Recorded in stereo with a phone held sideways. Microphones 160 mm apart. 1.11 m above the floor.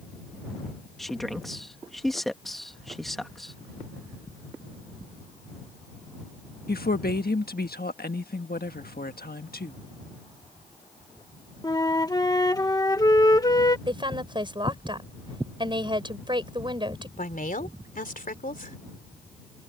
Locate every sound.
1.0 s a man speaking: centre (ahead or behind)
6.7 s a woman speaking: 75° left (ahead or behind)
11.6 s a flute: 25° left (ahead or behind)
13.9 s a woman speaking: 30° right (ahead or behind)
17.2 s a woman speaking: 60° left (ahead or behind)